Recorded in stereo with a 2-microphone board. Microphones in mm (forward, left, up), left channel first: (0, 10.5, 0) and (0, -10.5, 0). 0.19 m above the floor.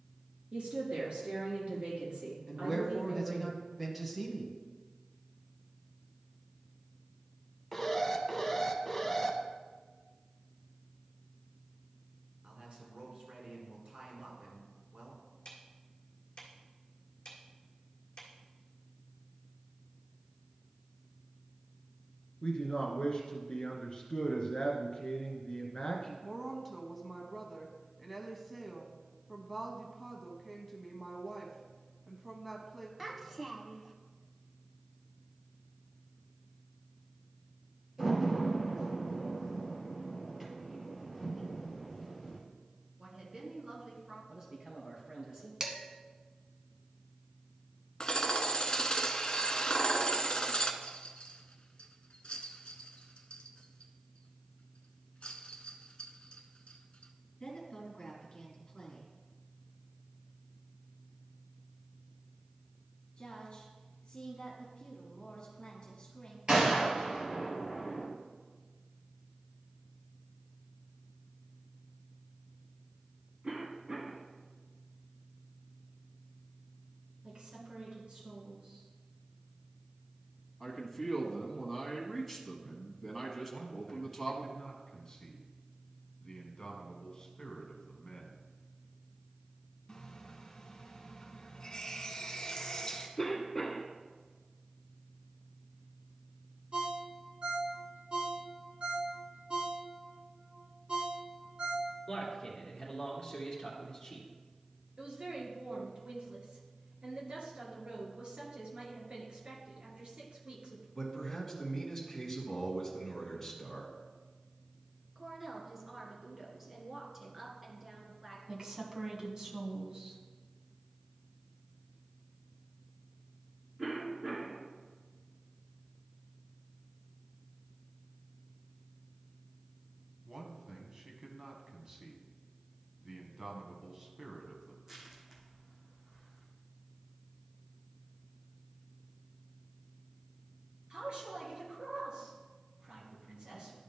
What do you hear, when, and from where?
0.5 s a woman speaking: 55° right (ahead or behind), 3 m
2.5 s a man speaking: centre (ahead or behind), 1.4 m
7.7 s an alarm: 15° left (ahead or behind), 0.8 m
12.4 s a man speaking: 55° right (ahead or behind), 2.5 m
15.4 s ticking: 45° left (ahead or behind), 1.6 m
22.4 s a man speaking: 45° left (ahead or behind), 2.5 m
26.2 s a woman speaking: centre (ahead or behind), 1.2 m
33.0 s a child speaking: 5° right (ahead or behind), 0.6 m
38.0 s a door slam: 10° right (ahead or behind), 2.5 m
43.0 s a woman speaking: 35° right (ahead or behind), 2.5 m
44.3 s a man speaking: 25° right (ahead or behind), 3 m
45.6 s dishes clattering: 20° right (ahead or behind), 1.0 m
48.0 s hammering: 40° left (ahead or behind), 0.7 m
50.8 s a rattle: 60° left (ahead or behind), 0.7 m
57.4 s a woman speaking: 35° left (ahead or behind), 3 m
63.2 s a woman speaking: 40° left (ahead or behind), 1.3 m
66.5 s a gunshot: 35° right (ahead or behind), 3 m
73.4 s a cough: 30° right (ahead or behind), 1.7 m
77.2 s a woman speaking: 50° right (ahead or behind), 2 m
80.6 s a man speaking: centre (ahead or behind), 1.3 m
83.5 s a man speaking: 40° left (ahead or behind), 1.6 m
89.9 s a running tap: 35° left (ahead or behind), 1.3 m
93.2 s a cough: 15° left (ahead or behind), 1.4 m
96.7 s a ringtone: 45° right (ahead or behind), 0.9 m
102.1 s a man speaking: 25° left (ahead or behind), 2.5 m
105.0 s a woman speaking: 45° right (ahead or behind), 2.5 m
111.0 s a man speaking: 10° left (ahead or behind), 1.8 m
115.2 s a woman speaking: 10° right (ahead or behind), 2 m
118.5 s a woman speaking: 30° right (ahead or behind), 1.3 m
123.8 s a cough: 20° right (ahead or behind), 3 m
130.2 s a man speaking: 25° right (ahead or behind), 1.3 m
134.9 s crushing: 15° right (ahead or behind), 2.5 m
140.9 s a man speaking: 40° right (ahead or behind), 3.5 m